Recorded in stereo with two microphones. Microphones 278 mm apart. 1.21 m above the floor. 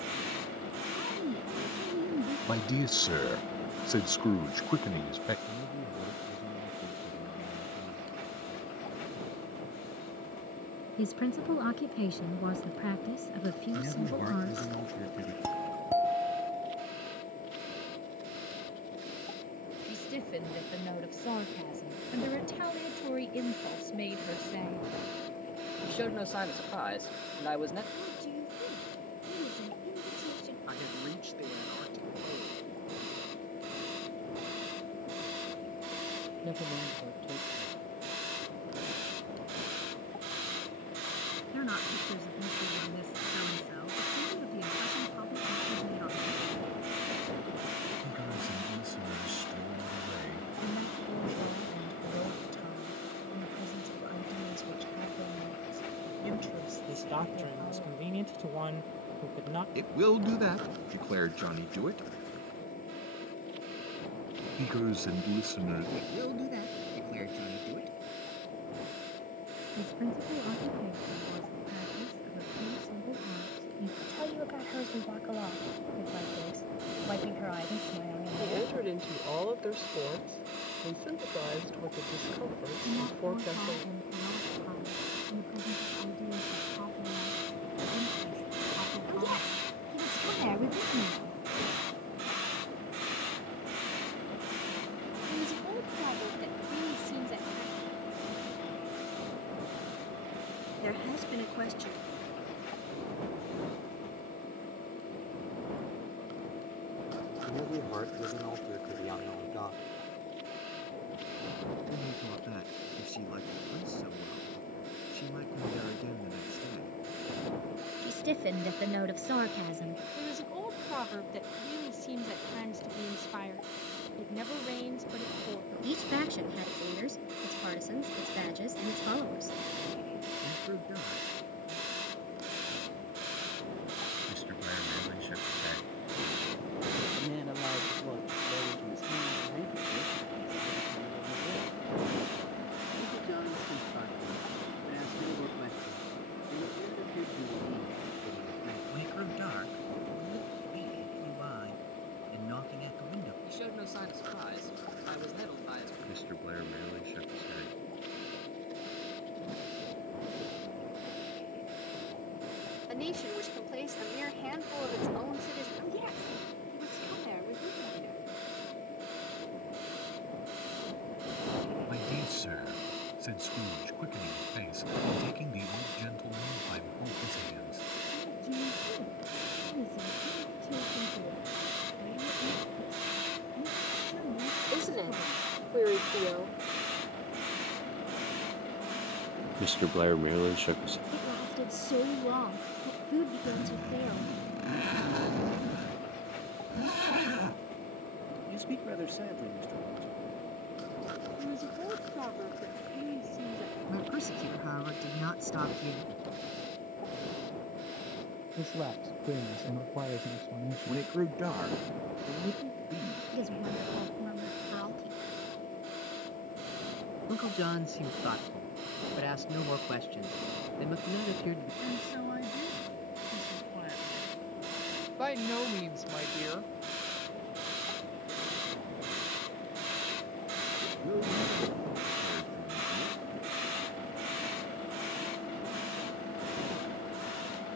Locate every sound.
0.9 s a woman speaking: 50° right (ahead or behind)
2.5 s a man speaking: 15° left (ahead or behind)
5.5 s a man speaking: 60° left (ahead or behind)
11.0 s a woman speaking: 55° left (ahead or behind)
13.7 s a man speaking: 40° left (ahead or behind)
15.4 s a doorbell: 10° right (ahead or behind)
19.9 s a woman speaking: 30° left (ahead or behind)
25.8 s a man speaking: 5° left (ahead or behind)
27.9 s a woman speaking: 65° left (ahead or behind)
30.7 s a man speaking: 60° right (ahead or behind)
36.4 s a man speaking: 20° right (ahead or behind)
41.5 s a woman speaking: 65° left (ahead or behind)
48.0 s a man speaking: 50° right (ahead or behind)
50.6 s a woman speaking: 50° left (ahead or behind)
56.9 s a man speaking: 20° right (ahead or behind)
59.8 s a man speaking: 70° right (ahead or behind)
64.6 s a man speaking: 70° right (ahead or behind)
66.0 s a man speaking: 35° right (ahead or behind)
69.8 s a woman speaking: 45° right (ahead or behind)
74.0 s a woman speaking: 5° left (ahead or behind)
78.4 s a woman speaking: 5° right (ahead or behind)
82.8 s a woman speaking: 75° right (ahead or behind)
89.1 s a woman speaking: 75° right (ahead or behind)
95.3 s a woman speaking: 30° right (ahead or behind)
100.8 s a woman speaking: 55° left (ahead or behind)
107.5 s a man speaking: 15° left (ahead or behind)
111.9 s a man speaking: 70° left (ahead or behind)
118.0 s a woman speaking: 40° right (ahead or behind)
120.2 s a woman speaking: centre (ahead or behind)
125.7 s a woman speaking: 45° right (ahead or behind)
130.4 s a man speaking: 70° right (ahead or behind)
134.3 s a man speaking: 50° left (ahead or behind)
137.2 s a woman speaking: centre (ahead or behind)
143.0 s a man speaking: 50° left (ahead or behind)
148.9 s a man speaking: 70° left (ahead or behind)
153.4 s a man speaking: 80° right
156.1 s a man speaking: 40° right (ahead or behind)
162.9 s a woman speaking: centre (ahead or behind)
165.8 s a woman speaking: 85° left
171.9 s a man speaking: 80° right
178.1 s a woman speaking: 55° left (ahead or behind)
184.7 s a woman speaking: 15° right (ahead or behind)
189.6 s a man speaking: 20° right (ahead or behind)
191.1 s a woman speaking: 55° left (ahead or behind)
193.4 s a zipper: 65° left (ahead or behind)
198.5 s a man speaking: 10° right (ahead or behind)
201.4 s a woman speaking: 10° right (ahead or behind)
203.9 s a man speaking: 60° left (ahead or behind)
208.6 s a man speaking: 15° right (ahead or behind)
210.9 s a man speaking: 10° right (ahead or behind)
213.3 s a woman speaking: 55° right (ahead or behind)
217.3 s a man speaking: 60° left (ahead or behind)
221.8 s a woman speaking: 45° left (ahead or behind)
225.2 s a woman speaking: centre (ahead or behind)
230.8 s a man speaking: 60° right (ahead or behind)